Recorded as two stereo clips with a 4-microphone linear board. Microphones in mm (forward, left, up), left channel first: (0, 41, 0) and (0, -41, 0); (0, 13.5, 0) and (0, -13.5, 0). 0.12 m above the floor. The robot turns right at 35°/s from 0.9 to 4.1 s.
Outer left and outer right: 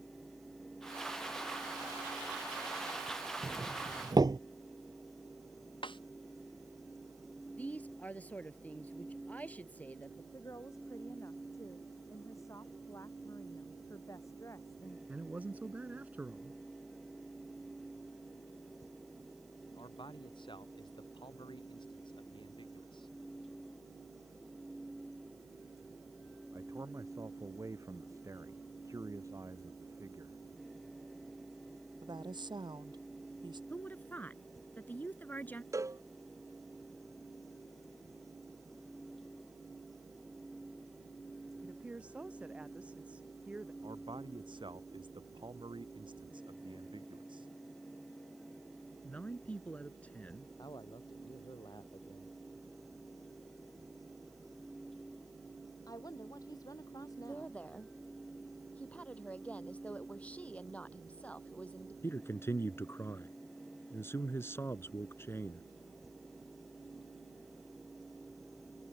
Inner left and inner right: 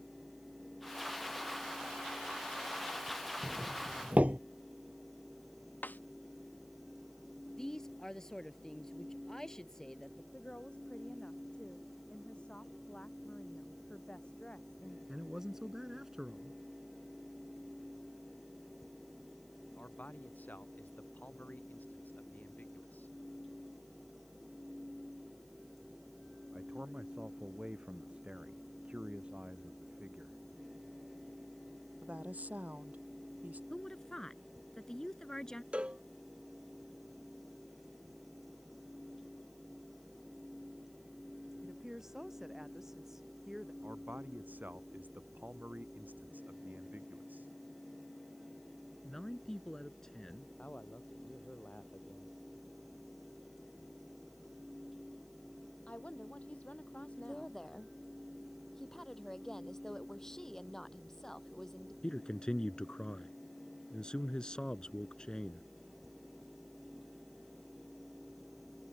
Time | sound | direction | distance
3.4 | a doorbell | 35° right (ahead or behind) | ?
5.8 | a snare drum | 85° left | ?
7.6 | a man speaking | 20° left (ahead or behind) | ?
10.3 | a woman speaking | 35° left (ahead or behind) | ?
15.1 | a man speaking | 20° right (ahead or behind) | ?
19.8 | a man speaking | 75° left (ahead or behind) | ?
26.5 | a man speaking | 40° right (ahead or behind) | ?
32.0 | a woman speaking | 65° right (ahead or behind) | ?
33.7 | a woman speaking | 20° left (ahead or behind) | ?
35.7 | a cowbell | 40° right (ahead or behind) | ?
41.6 | a woman speaking | 15° right (ahead or behind) | ?
43.8 | a man speaking | 75° right (ahead or behind) | ?
49.0 | a man speaking | 15° left (ahead or behind) | ?
50.6 | a man speaking | 60° left (ahead or behind) | ?
55.9 | a woman speaking | 45° left (ahead or behind) | ?
57.2 | a woman speaking | 15° left (ahead or behind) | ?
62.0 | a man speaking | 30° left (ahead or behind) | ?